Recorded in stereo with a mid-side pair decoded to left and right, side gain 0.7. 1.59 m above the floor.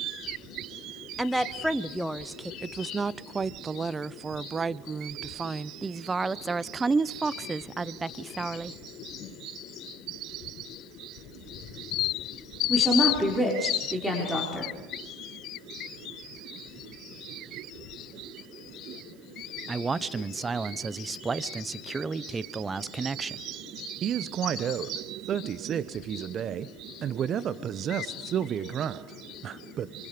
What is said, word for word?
And that friend of yours, Kate. It was not quite the letter for a bridegroom to find. These varlets are as cunning as foxes, added Becky sourly. We shall not be rich, began the doctor. I watched him in silence as he spliced and securely taped the last connection. He is quite old, thirty-six if he's a day, and would ever possess Sylvia Grant. But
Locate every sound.
1.2 s a woman speaking: straight ahead, 1.2 m
2.6 s a woman speaking: 20° right, 0.7 m
5.8 s a woman speaking: 15° right, 0.6 m
12.7 s a woman speaking: 5° right, 5.5 m
19.7 s a man speaking: 20° right, 0.9 m
24.0 s a man speaking: 40° right, 0.9 m